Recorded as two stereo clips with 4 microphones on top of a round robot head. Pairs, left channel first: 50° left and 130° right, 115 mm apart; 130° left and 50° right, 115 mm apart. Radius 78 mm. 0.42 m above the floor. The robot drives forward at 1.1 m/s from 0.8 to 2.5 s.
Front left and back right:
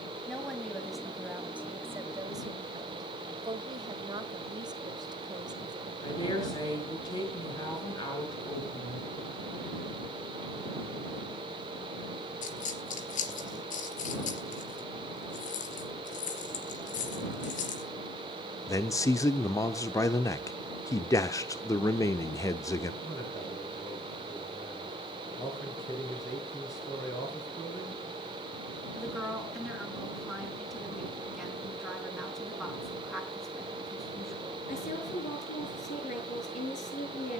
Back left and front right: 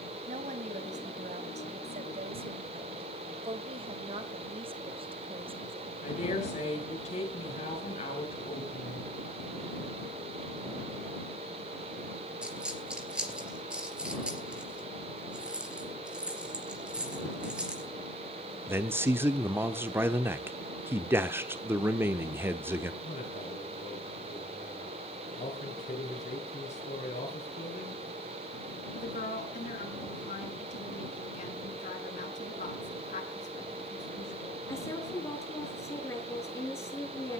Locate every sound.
0.3 s a woman speaking: 40° right, 3 m; by 5.9 s 80° right, 2.0 m
6.0 s a woman speaking: 105° left, 8.5 m
12.4 s a dropped coin: 35° left, 3 m
18.7 s a man speaking: 10° left, 0.8 m
23.0 s a man speaking: 115° left, 7 m
28.9 s a woman speaking: 135° left, 6 m
34.7 s a woman speaking: 65° left, 6.5 m